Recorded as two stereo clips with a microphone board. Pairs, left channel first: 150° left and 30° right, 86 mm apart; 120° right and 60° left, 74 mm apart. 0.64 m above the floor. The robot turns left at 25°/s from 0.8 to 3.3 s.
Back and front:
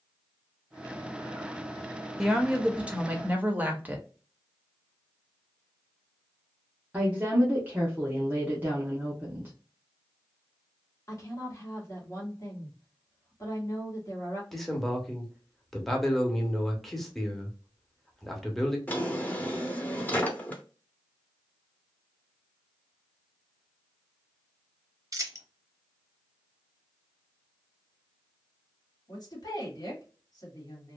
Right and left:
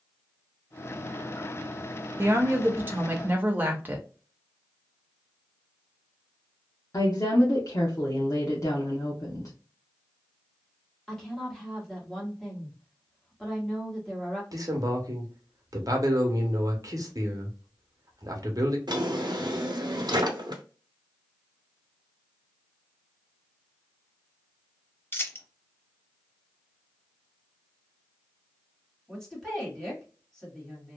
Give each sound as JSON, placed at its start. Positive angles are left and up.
{"t": 2.2, "sound": "a woman speaking", "azimuth_deg": 50, "distance_m": 0.7}
{"t": 6.9, "sound": "a woman speaking", "azimuth_deg": -95, "distance_m": 0.8}
{"t": 11.1, "sound": "a woman speaking", "azimuth_deg": 160, "distance_m": 1.3}
{"t": 14.5, "sound": "a man speaking", "azimuth_deg": 60, "distance_m": 0.8}
{"t": 18.9, "sound": "a drawer", "azimuth_deg": 80, "distance_m": 0.7}
{"t": 25.1, "sound": "a dropped coin", "azimuth_deg": -70, "distance_m": 0.6}
{"t": 29.1, "sound": "a woman speaking", "azimuth_deg": 160, "distance_m": 1.4}